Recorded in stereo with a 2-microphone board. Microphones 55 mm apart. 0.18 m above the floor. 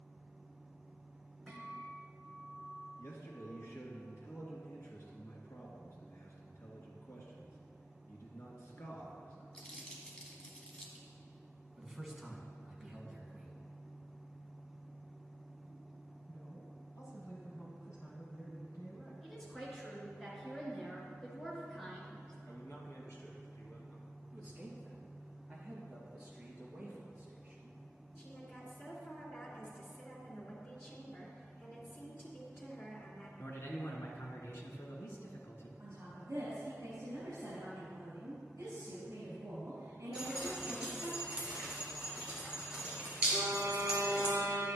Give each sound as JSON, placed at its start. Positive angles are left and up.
{"t": 1.5, "sound": "a guitar", "side_deg": -10, "distance_m": 3.0}
{"t": 3.0, "sound": "a man speaking", "side_deg": 55, "distance_m": 2.0}
{"t": 9.5, "sound": "crumpling", "side_deg": 20, "distance_m": 1.5}
{"t": 11.8, "sound": "a man speaking", "side_deg": -10, "distance_m": 1.5}
{"t": 16.3, "sound": "a woman speaking", "side_deg": 65, "distance_m": 4.0}
{"t": 19.2, "sound": "a woman speaking", "side_deg": 5, "distance_m": 3.0}
{"t": 22.4, "sound": "a man speaking", "side_deg": 45, "distance_m": 3.5}
{"t": 24.3, "sound": "a man speaking", "side_deg": -25, "distance_m": 2.5}
{"t": 28.2, "sound": "a woman speaking", "side_deg": 40, "distance_m": 2.5}
{"t": 33.4, "sound": "a man speaking", "side_deg": 50, "distance_m": 1.6}
{"t": 35.8, "sound": "a woman speaking", "side_deg": -55, "distance_m": 3.5}
{"t": 40.1, "sound": "dripping", "side_deg": -15, "distance_m": 3.0}
{"t": 43.3, "sound": "a violin", "side_deg": -55, "distance_m": 2.5}